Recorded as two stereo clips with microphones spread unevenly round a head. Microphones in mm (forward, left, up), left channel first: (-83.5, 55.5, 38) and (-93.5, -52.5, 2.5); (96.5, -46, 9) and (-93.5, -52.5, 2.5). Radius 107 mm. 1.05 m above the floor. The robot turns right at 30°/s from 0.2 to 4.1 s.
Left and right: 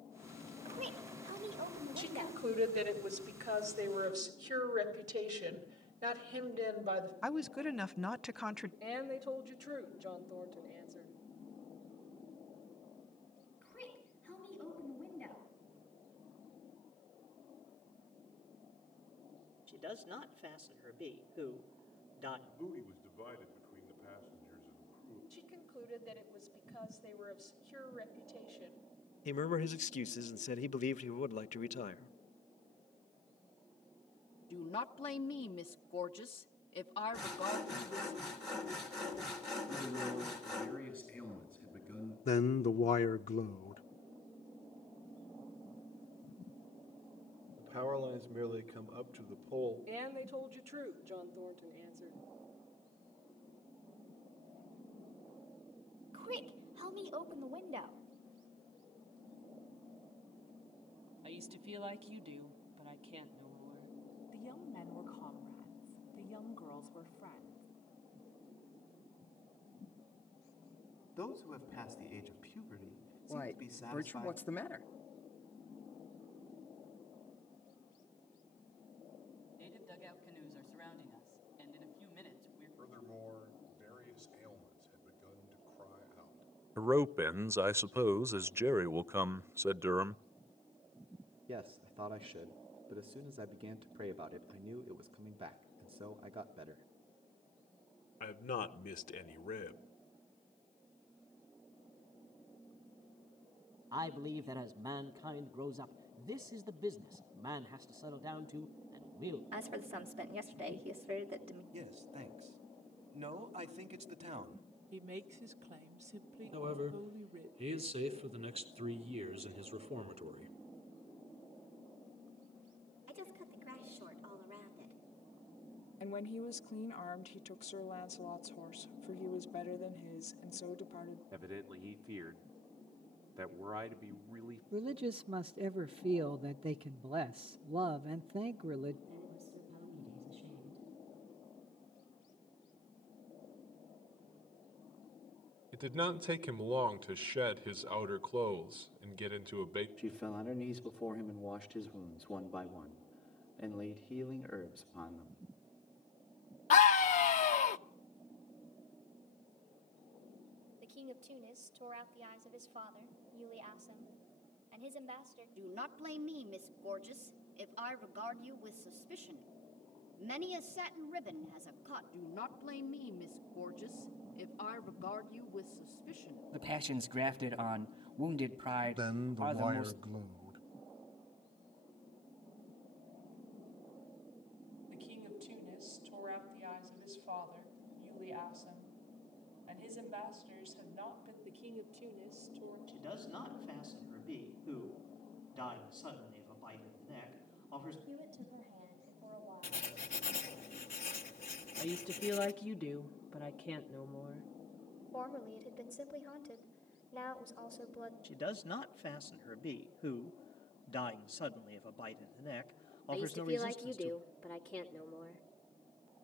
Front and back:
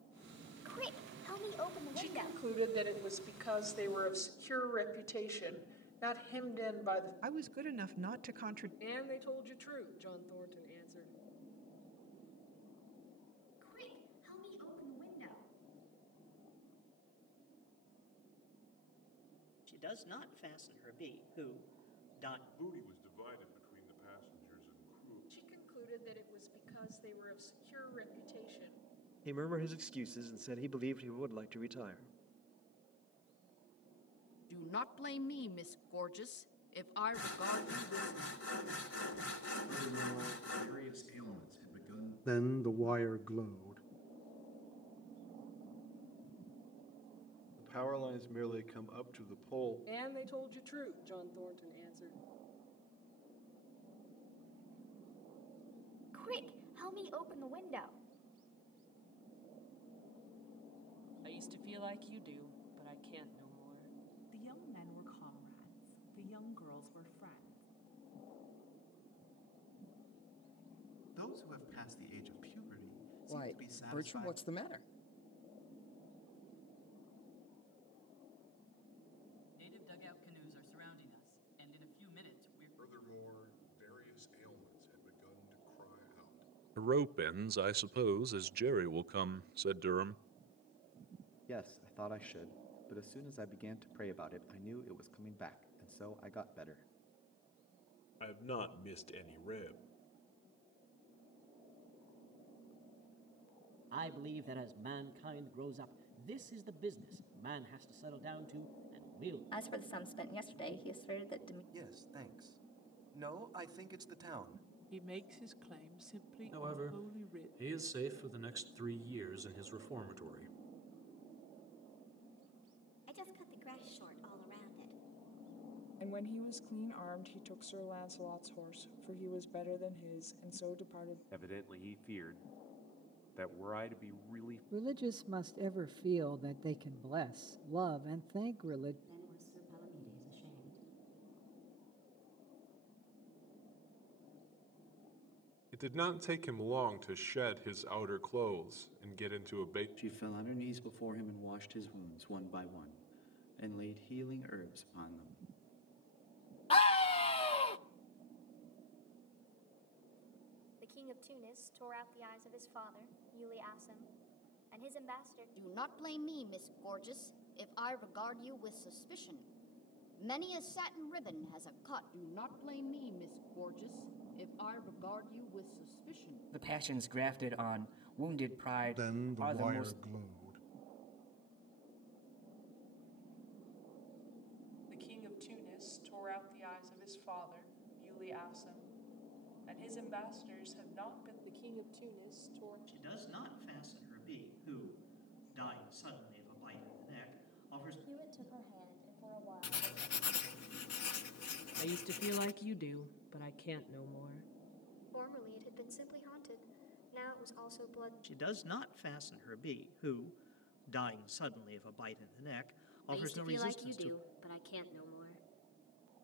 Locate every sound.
0.7 s a woman speaking: 100° right, 2.5 m; by 2.4 s 45° right, 2.5 m
2.0 s a woman speaking: 135° right, 4.5 m; by 7.1 s 75° right, 4.5 m
7.2 s a woman speaking: 160° right, 0.8 m
8.8 s a woman speaking: 30° right, 3.5 m
13.6 s a woman speaking: 10° right, 9 m
19.7 s a man speaking: 45° right, 2.5 m
22.5 s a man speaking: 5° left, 2 m
25.3 s a woman speaking: 25° right, 4 m
29.2 s a man speaking: 95° left, 0.6 m
34.5 s a woman speaking: 25° left, 0.8 m
37.1 s sawing: 20° right, 4 m
39.7 s a man speaking: 10° right, 8.5 m
42.2 s a man speaking: 85° left, 0.5 m
47.6 s a man speaking: 85° right, 1.7 m
49.9 s a woman speaking: 65° right, 2.5 m
56.1 s a woman speaking: 95° right, 2 m
61.2 s a woman speaking: 115° right, 1.5 m
64.3 s a woman speaking: 25° left, 1.6 m
71.2 s a man speaking: straight ahead, 3 m
73.3 s a man speaking: 10° right, 0.6 m
79.5 s a man speaking: 5° right, 4.5 m
82.8 s a man speaking: 15° right, 5 m
86.8 s a man speaking: 150° right, 0.6 m
91.5 s a man speaking: 80° right, 1.1 m
98.2 s a man speaking: 65° left, 1.1 m
103.9 s a man speaking: 130° right, 1.1 m
109.5 s a woman speaking: 60° right, 2.5 m
111.7 s a man speaking: 110° right, 1.7 m
114.9 s a woman speaking: 90° right, 1.2 m
116.5 s a man speaking: 105° right, 3.5 m
123.1 s a woman speaking: 55° right, 3.5 m
126.0 s a woman speaking: 55° left, 0.9 m
131.3 s a man speaking: 75° right, 0.8 m
134.7 s a man speaking: 110° right, 0.5 m
139.1 s a woman speaking: 100° right, 4.5 m
145.7 s a man speaking: 105° right, 1.1 m
150.0 s a man speaking: 10° right, 2.0 m
156.7 s a scream: 65° left, 0.6 m
160.8 s a woman speaking: 100° right, 1.9 m
165.6 s a woman speaking: 65° right, 1.2 m
172.1 s a woman speaking: 65° left, 0.7 m
176.5 s a man speaking: 115° right, 1.4 m
179.0 s a man speaking: 125° right, 1.0 m
184.9 s a woman speaking: 85° right, 6 m
191.4 s a woman speaking: 110° right, 3 m
192.9 s a man speaking: 35° right, 8.5 m
198.1 s a woman speaking: 105° right, 8 m
199.6 s writing: 25° left, 1.0 m
201.8 s a woman speaking: 10° right, 0.8 m
205.1 s a woman speaking: 5° right, 3 m
208.2 s a man speaking: 20° left, 0.9 m
213.1 s a woman speaking: 5° right, 2 m